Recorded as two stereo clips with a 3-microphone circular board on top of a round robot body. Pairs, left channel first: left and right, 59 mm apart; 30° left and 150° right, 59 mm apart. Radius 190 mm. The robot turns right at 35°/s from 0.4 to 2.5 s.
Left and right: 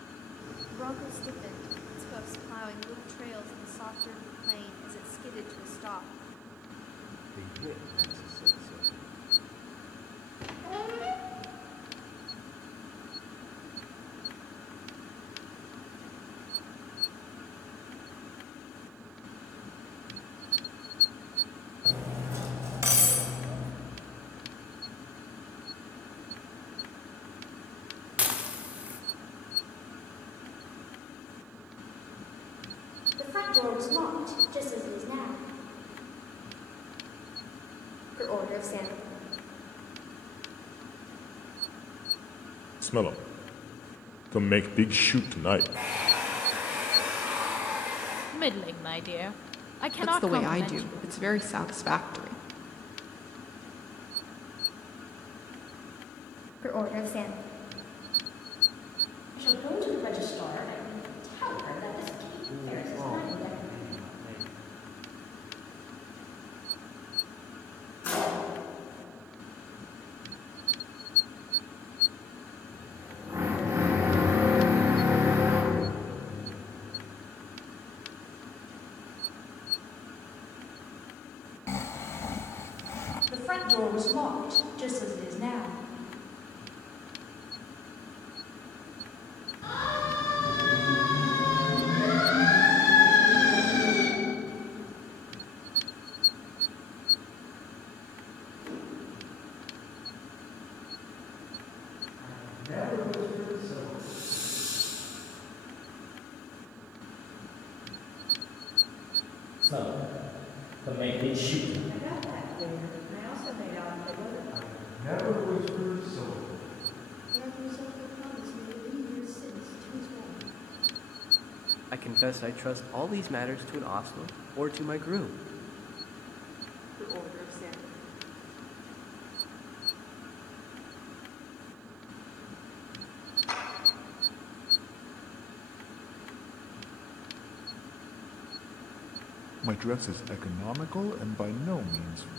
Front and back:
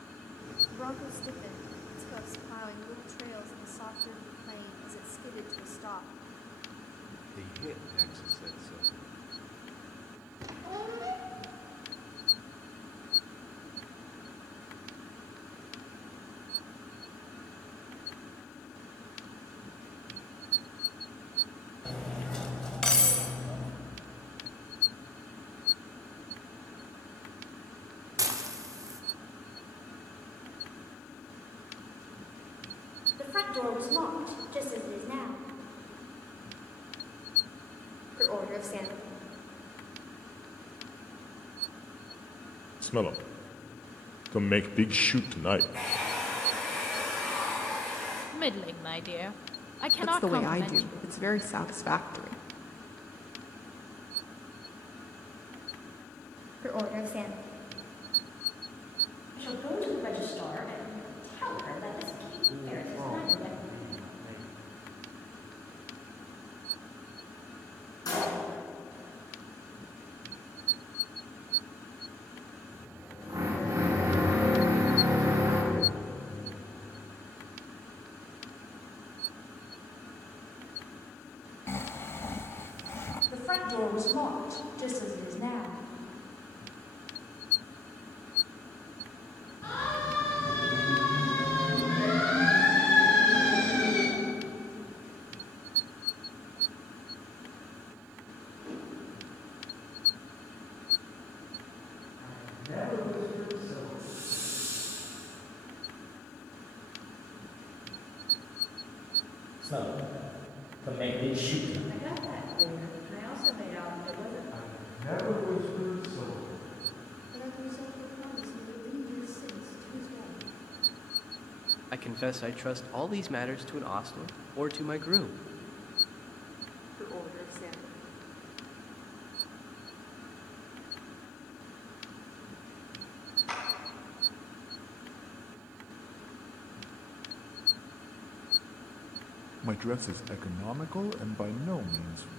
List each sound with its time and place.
0.7 s a woman speaking: 45° right, 1.2 m; by 6.1 s 20° left, 1.2 m
7.3 s a man speaking: 60° right, 1.7 m
10.4 s a squeak: 160° right, 1.4 m
21.9 s cutlery clinking: 45° right, 2.5 m
28.2 s dishes clattering: 155° right, 1.4 m
33.2 s a woman speaking: 90° right, 3 m
38.2 s a woman speaking: 125° left, 2.5 m
42.8 s a man speaking: 80° left, 0.7 m
45.7 s a hair dryer: 50° right, 8.5 m
48.3 s a woman speaking: 65° left, 0.7 m
50.0 s a woman speaking: 5° left, 0.9 m
56.6 s a woman speaking: 150° left, 1.7 m
59.4 s a woman speaking: 90° left, 5 m
62.5 s a man speaking: 125° right, 2.5 m
68.0 s a door slam: 30° left, 5.5 m
72.7 s a drill: 120° right, 7 m
81.7 s snoring: 65° left, 0.9 m
83.3 s a woman speaking: straight ahead, 3.5 m
89.6 s a siren: 80° left, 9 m; by 94.1 s 100° left, 9 m
98.6 s a whoosh: 75° right, 5.5 m
102.2 s a man speaking: 40° left, 8.5 m
104.0 s a hiss: 105° right, 5.5 m
109.6 s a man speaking: 80° right, 4.5 m
111.9 s a woman speaking: 75° right, 8 m
114.5 s a man speaking: 15° right, 4 m
117.3 s a woman speaking: 10° right, 4 m
121.9 s a man speaking: 75° right, 1.0 m
127.0 s a woman speaking: 25° right, 1.8 m
133.5 s a clap: 115° left, 4 m
139.6 s a man speaking: 130° right, 0.8 m